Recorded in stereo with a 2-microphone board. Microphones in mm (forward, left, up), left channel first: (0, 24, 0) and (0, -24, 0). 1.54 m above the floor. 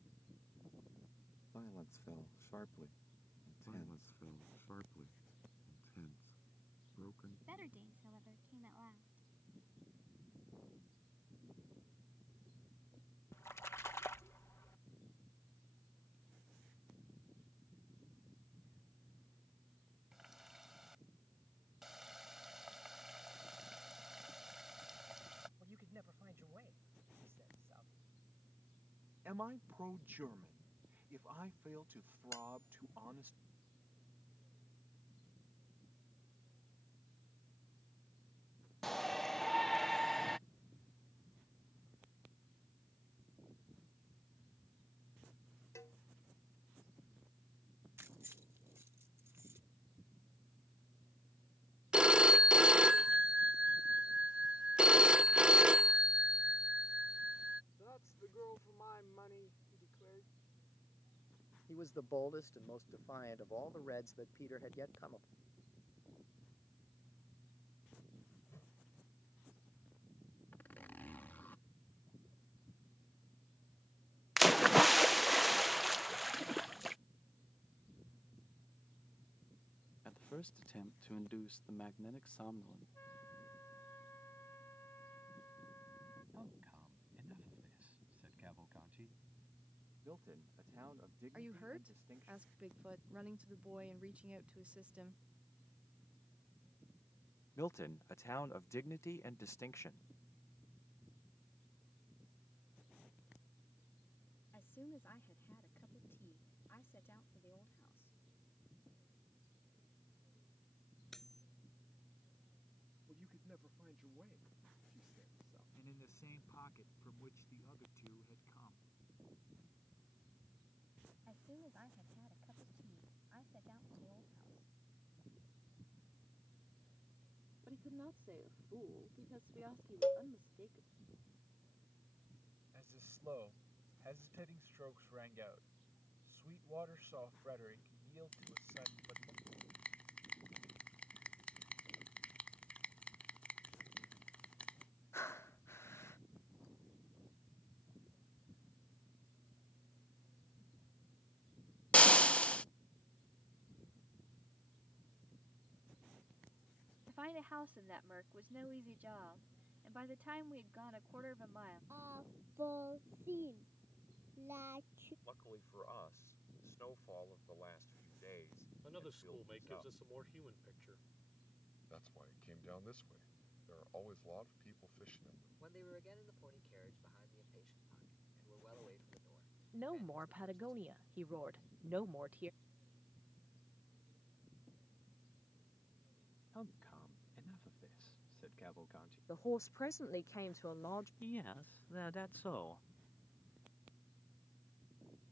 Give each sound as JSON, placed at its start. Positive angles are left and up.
{"t": 1.5, "sound": "a man speaking", "side_deg": 70}
{"t": 3.7, "sound": "a man speaking", "side_deg": 45}
{"t": 7.5, "sound": "a woman speaking", "side_deg": -35}
{"t": 13.3, "sound": "a splash", "side_deg": 70}
{"t": 20.1, "sound": "a running tap", "side_deg": -10}
{"t": 25.6, "sound": "a man speaking", "side_deg": -55}
{"t": 29.2, "sound": "a man speaking", "side_deg": -45}
{"t": 32.3, "sound": "cutlery clinking", "side_deg": 80}
{"t": 38.8, "sound": "a shout", "side_deg": 5}
{"t": 45.8, "sound": "a cowbell", "side_deg": 75}
{"t": 48.0, "sound": "keys jangling", "side_deg": -60}
{"t": 51.9, "sound": "a phone ringing", "side_deg": -20}
{"t": 57.8, "sound": "a woman speaking", "side_deg": 85}
{"t": 61.7, "sound": "a man speaking", "side_deg": 85}
{"t": 68.5, "sound": "a whoosh", "side_deg": 65}
{"t": 70.5, "sound": "a zipper", "side_deg": 40}
{"t": 74.4, "sound": "a splash", "side_deg": -5}
{"t": 80.0, "sound": "a man speaking", "side_deg": 25}
{"t": 82.9, "sound": "a flute", "side_deg": 50}
{"t": 86.3, "sound": "a man speaking", "side_deg": -30}
{"t": 90.0, "sound": "a man speaking", "side_deg": -70}
{"t": 91.3, "sound": "a woman speaking", "side_deg": -25}
{"t": 97.6, "sound": "a man speaking", "side_deg": 80}
{"t": 104.5, "sound": "a woman speaking", "side_deg": 50}
{"t": 111.1, "sound": "cutlery clinking", "side_deg": 5}
{"t": 113.1, "sound": "a man speaking", "side_deg": -10}
{"t": 115.8, "sound": "a man speaking", "side_deg": 75}
{"t": 121.3, "sound": "a woman speaking", "side_deg": -20}
{"t": 127.6, "sound": "a woman speaking", "side_deg": -35}
{"t": 130.0, "sound": "a cowbell", "side_deg": 25}
{"t": 132.7, "sound": "a man speaking", "side_deg": -60}
{"t": 138.3, "sound": "a finger snap", "side_deg": 25}
{"t": 145.1, "sound": "breathing", "side_deg": 60}
{"t": 151.9, "sound": "frying", "side_deg": 25}
{"t": 157.1, "sound": "a woman speaking", "side_deg": -35}
{"t": 161.9, "sound": "singing", "side_deg": -55}
{"t": 165.2, "sound": "a man speaking", "side_deg": 70}
{"t": 168.8, "sound": "a man speaking", "side_deg": -5}
{"t": 171.9, "sound": "a man speaking", "side_deg": 20}
{"t": 175.6, "sound": "a man speaking", "side_deg": 10}
{"t": 179.7, "sound": "a woman speaking", "side_deg": -35}
{"t": 186.5, "sound": "a man speaking", "side_deg": 25}
{"t": 189.3, "sound": "a man speaking", "side_deg": 85}
{"t": 191.2, "sound": "a man speaking", "side_deg": 35}